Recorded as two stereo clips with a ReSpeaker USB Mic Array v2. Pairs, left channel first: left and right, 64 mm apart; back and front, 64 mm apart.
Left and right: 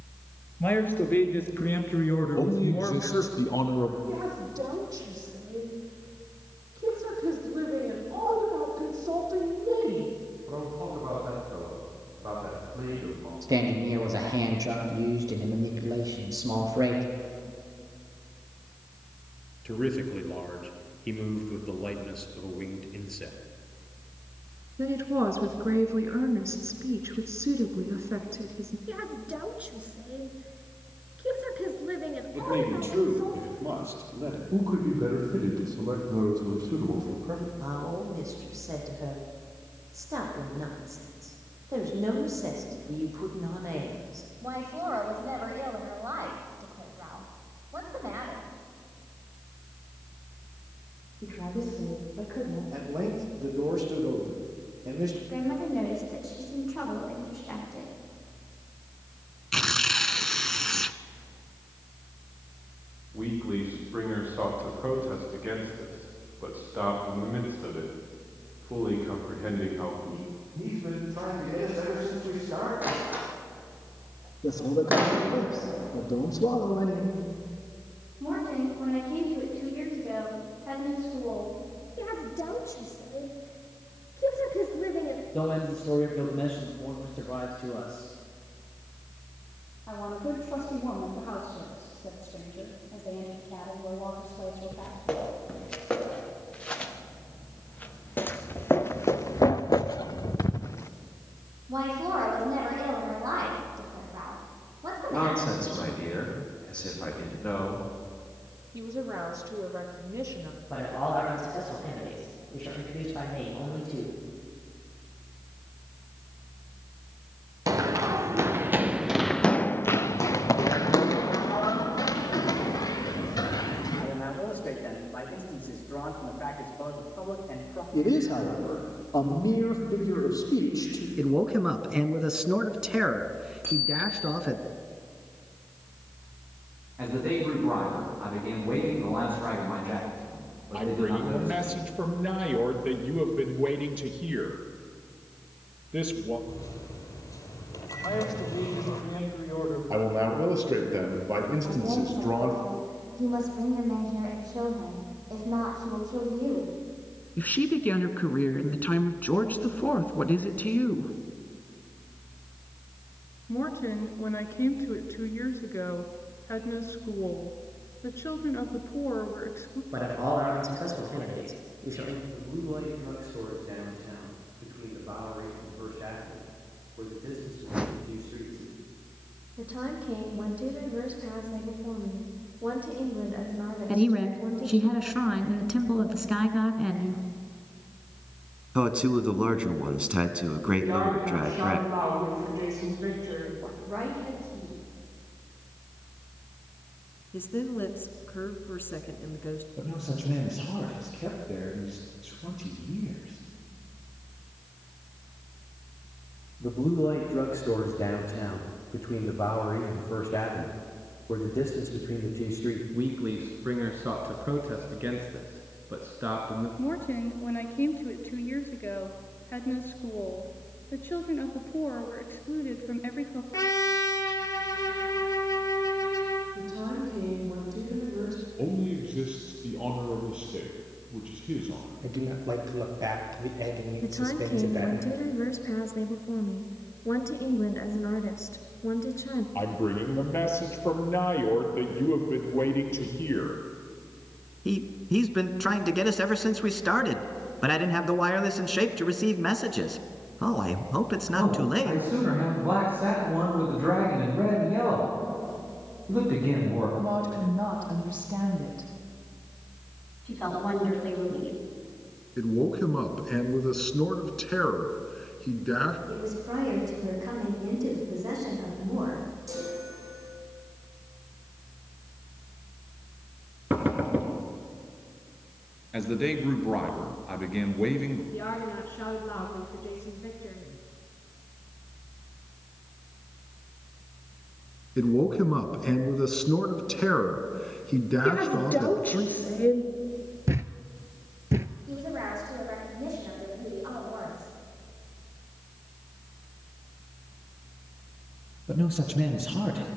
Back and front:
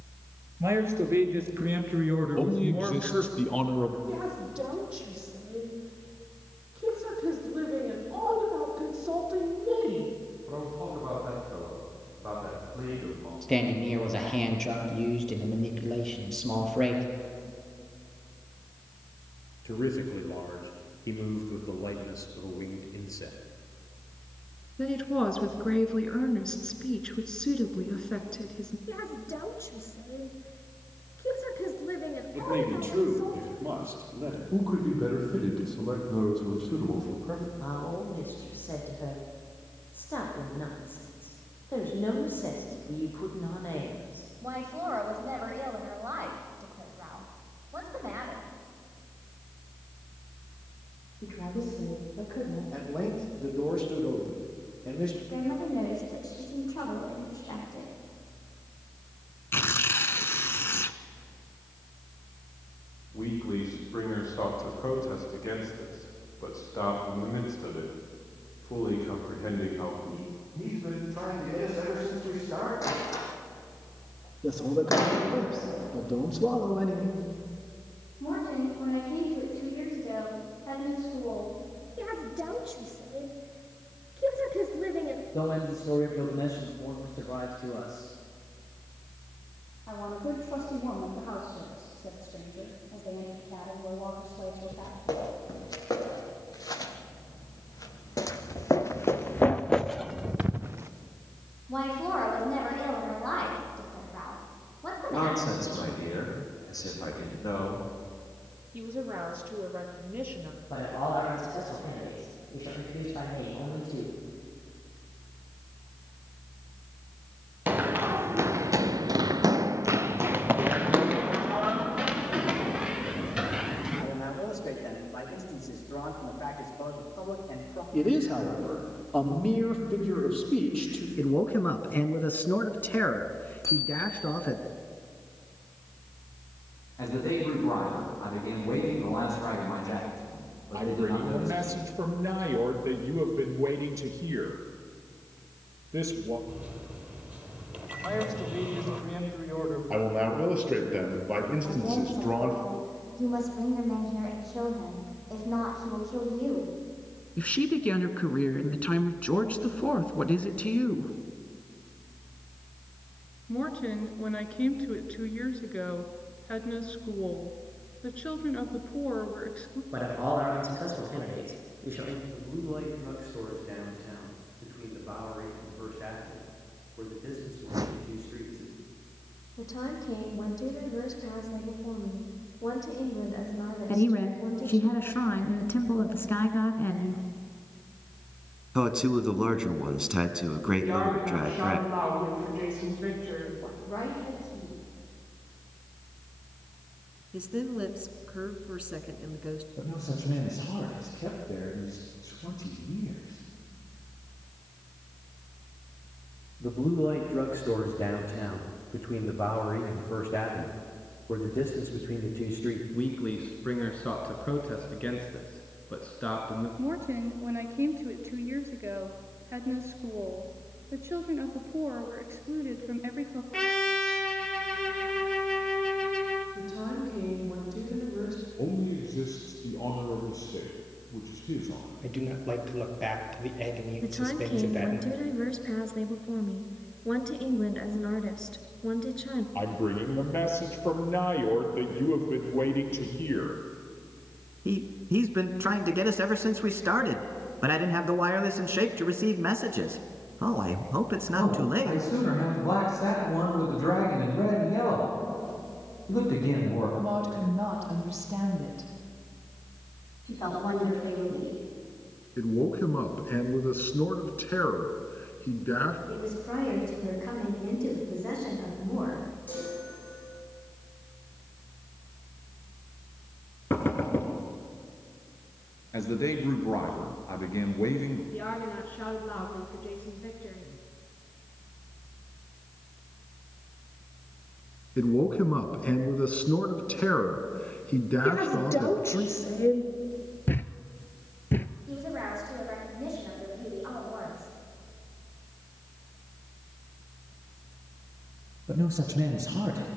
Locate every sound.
0.6 s a man speaking: 35° left, 3 m; by 3.3 s 80° left, 2 m
2.4 s a man speaking: 110° left, 3 m
4.1 s a woman speaking: 70° right, 6.5 m
10.5 s a man speaking: 80° right, 8.5 m
13.4 s a man speaking: 95° right, 3.5 m
19.6 s a man speaking: 175° left, 3.5 m
24.8 s a woman speaking: 105° right, 1.7 m
28.9 s a woman speaking: 155° right, 2.5 m
32.3 s a man speaking: 50° right, 4.5 m
34.5 s a man speaking: 95° right, 6.5 m
37.6 s a woman speaking: 120° right, 5.5 m
44.4 s a woman speaking: 45° right, 5.5 m
51.2 s a woman speaking: 175° left, 6 m
52.7 s a man speaking: 105° right, 6 m
55.3 s a woman speaking: 175° right, 9.5 m
59.5 s tearing paper: 170° left, 0.6 m
63.1 s a man speaking: 150° right, 7 m
70.0 s a man speaking: 85° right, 7.5 m
72.8 s a door slam: 150° right, 4.5 m
74.4 s a man speaking: 95° left, 4.5 m
78.2 s a woman speaking: 150° right, 8.5 m
82.0 s a woman speaking: 75° left, 2.5 m
85.3 s a man speaking: 165° left, 3 m
89.9 s a woman speaking: 150° left, 5 m
94.7 s footsteps: 170° left, 5 m; by 100.9 s 45° left, 1.2 m
101.7 s a woman speaking: 105° right, 6.5 m
105.1 s a man speaking: 165° left, 8 m
108.7 s a woman speaking: 55° right, 3 m
110.7 s a man speaking: 175° left, 7.5 m
117.7 s running footsteps: 60° right, 1.8 m; by 124.0 s 80° left, 5 m
124.0 s a man speaking: 155° left, 7 m
127.9 s a man speaking: 100° left, 5.5 m
131.2 s a man speaking: 160° right, 1.2 m
133.6 s a bicycle bell: 145° right, 7 m
137.0 s a man speaking: 150° right, 8.5 m
140.7 s a man speaking: 25° right, 2.5 m
146.5 s a microwave: 70° left, 3.5 m
148.0 s a man speaking: 95° left, 5.5 m
149.9 s a man speaking: 70° right, 4 m
151.6 s a woman speaking: 85° right, 7.5 m
157.4 s a woman speaking: 130° left, 1.6 m
163.5 s a woman speaking: 115° left, 1.9 m
169.9 s a man speaking: 55° right, 8 m
172.3 s a man speaking: 80° right, 9 m
177.6 s a whoosh: 20° right, 1.1 m
179.6 s a woman speaking: 155° right, 5.5 m
183.9 s a woman speaking: 170° right, 2.0 m
188.8 s a man speaking: 60° right, 1.3 m
190.8 s a woman speaking: 75° right, 10 m
193.6 s a woman speaking: 140° right, 7.5 m
197.3 s a woman speaking: 65° left, 1.7 m
199.8 s a man speaking: 175° right, 4 m
206.6 s a man speaking: 135° left, 4 m
212.9 s a man speaking: 120° right, 2 m
216.8 s a woman speaking: 40° left, 2.5 m
223.5 s a trumpet: 105° left, 2 m
226.6 s a woman speaking: 80° right, 7 m
228.6 s a man speaking: 160° right, 3 m
232.0 s a man speaking: 90° right, 3.5 m
234.0 s a woman speaking: 105° left, 2.5 m
239.6 s a man speaking: 135° left, 3.5 m
244.7 s a man speaking: straight ahead, 1.4 m
251.3 s a man speaking: 150° right, 7 m
257.0 s a woman speaking: 60° right, 4 m
260.2 s a woman speaking: 165° left, 10 m
262.4 s a man speaking: 170° left, 1.8 m
266.1 s a woman speaking: 105° right, 9.5 m
269.5 s a chime: 115° right, 9 m
273.7 s knocking: 140° right, 2 m
275.9 s a man speaking: straight behind, 3 m
278.3 s a woman speaking: 130° left, 2 m
285.0 s a man speaking: 165° left, 1.4 m
288.2 s a woman speaking: 150° left, 3 m
290.5 s a thud: 125° right, 0.7 m
291.9 s a woman speaking: 80° right, 7.5 m
298.7 s a man speaking: 35° right, 2.5 m